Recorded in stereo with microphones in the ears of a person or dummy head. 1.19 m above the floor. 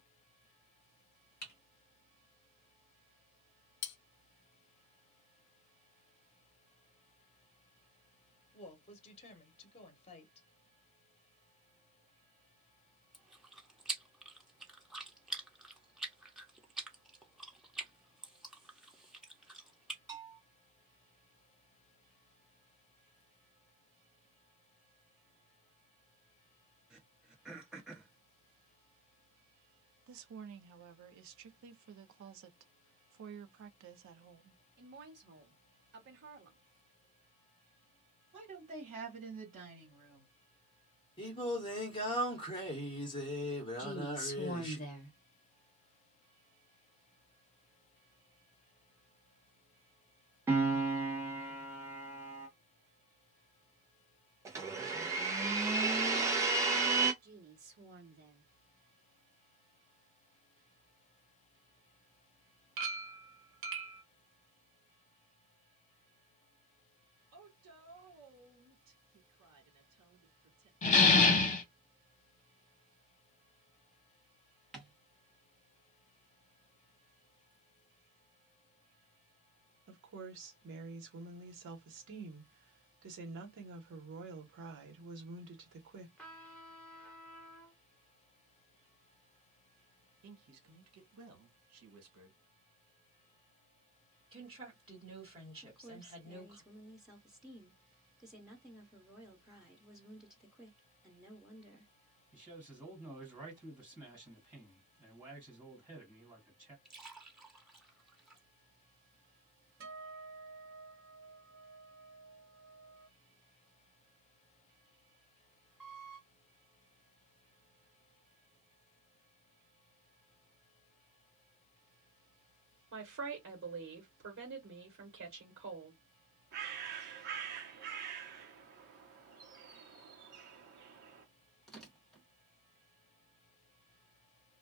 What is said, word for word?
Wolf was determined to go and fight. This warning, however, is strictly for the closet, for your practice at home. In Moyne's home, up in Harlem. Why don't they have it in the dining room? People think I'm crazy, but Jeez, I'm not really warm sh- there. Jeannie sworn there. Of course, Mary's womanly self-esteem, to say nothing of her royal pride, was wounded to the quick. I think he's going to get well, she whispered. Contracted no friendships and had no... Of course, Mary's womanly self-esteem, to say nothing of her royal pride, was wounded to the quick, and no wonder. He shoves his old nose right through the smash and the pane, and wags his old head at me like a chap... My fright, I believe, prevented me from catching cold.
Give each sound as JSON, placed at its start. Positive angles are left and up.
{"t": 1.4, "sound": "typing on a keyboard", "side_deg": 55, "distance_m": 1.2}
{"t": 3.8, "sound": "cutlery clinking", "side_deg": 60, "distance_m": 0.6}
{"t": 8.5, "sound": "a woman speaking", "side_deg": 30, "distance_m": 0.7}
{"t": 13.1, "sound": "chewing", "side_deg": -5, "distance_m": 0.5}
{"t": 20.1, "sound": "a bell", "side_deg": -20, "distance_m": 1.6}
{"t": 26.9, "sound": "throat clearing", "side_deg": -5, "distance_m": 0.5}
{"t": 30.1, "sound": "a woman speaking", "side_deg": -70, "distance_m": 0.5}
{"t": 34.8, "sound": "a woman speaking", "side_deg": -55, "distance_m": 1.0}
{"t": 38.3, "sound": "a woman speaking", "side_deg": -35, "distance_m": 1.3}
{"t": 41.2, "sound": "singing", "side_deg": 25, "distance_m": 1.0}
{"t": 43.8, "sound": "a woman speaking", "side_deg": 40, "distance_m": 1.2}
{"t": 50.5, "sound": "a piano", "side_deg": -10, "distance_m": 0.9}
{"t": 54.5, "sound": "a blender", "side_deg": -15, "distance_m": 0.6}
{"t": 57.2, "sound": "a woman speaking", "side_deg": -50, "distance_m": 1.0}
{"t": 62.8, "sound": "a clink", "side_deg": -65, "distance_m": 0.7}
{"t": 67.3, "sound": "a woman speaking", "side_deg": -70, "distance_m": 1.2}
{"t": 70.8, "sound": "a door slam", "side_deg": 40, "distance_m": 0.8}
{"t": 74.7, "sound": "tapping", "side_deg": 0, "distance_m": 0.8}
{"t": 79.9, "sound": "a woman speaking", "side_deg": -65, "distance_m": 1.0}
{"t": 86.2, "sound": "a trumpet", "side_deg": 5, "distance_m": 0.7}
{"t": 90.2, "sound": "a man speaking", "side_deg": -85, "distance_m": 1.3}
{"t": 94.3, "sound": "a woman speaking", "side_deg": -30, "distance_m": 1.5}
{"t": 95.6, "sound": "a woman speaking", "side_deg": -5, "distance_m": 0.6}
{"t": 102.3, "sound": "a man speaking", "side_deg": -20, "distance_m": 1.7}
{"t": 106.8, "sound": "a splash", "side_deg": -5, "distance_m": 0.6}
{"t": 109.8, "sound": "a guitar", "side_deg": -65, "distance_m": 1.1}
{"t": 115.8, "sound": "a squeak", "side_deg": -5, "distance_m": 1.4}
{"t": 122.9, "sound": "a woman speaking", "side_deg": -65, "distance_m": 1.2}
{"t": 126.5, "sound": "a bird", "side_deg": -60, "distance_m": 0.9}
{"t": 131.7, "sound": "tearing paper", "side_deg": 0, "distance_m": 0.6}